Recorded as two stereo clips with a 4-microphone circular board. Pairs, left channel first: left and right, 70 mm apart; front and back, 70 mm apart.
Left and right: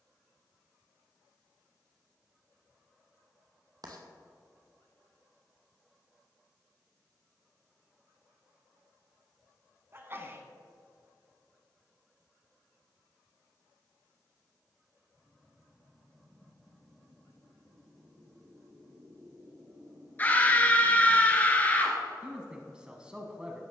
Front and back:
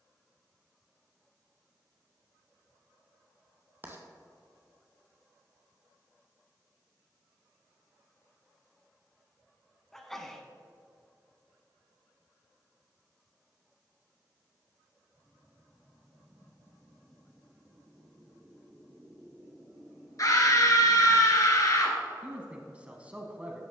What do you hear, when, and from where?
3.8 s writing: 120° right, 1.6 m
9.9 s a sneeze: 80° right, 1.1 m
15.2 s a whoosh: 95° right, 3 m
20.2 s a scream: 30° left, 2.5 m
22.2 s a man speaking: 145° right, 1.0 m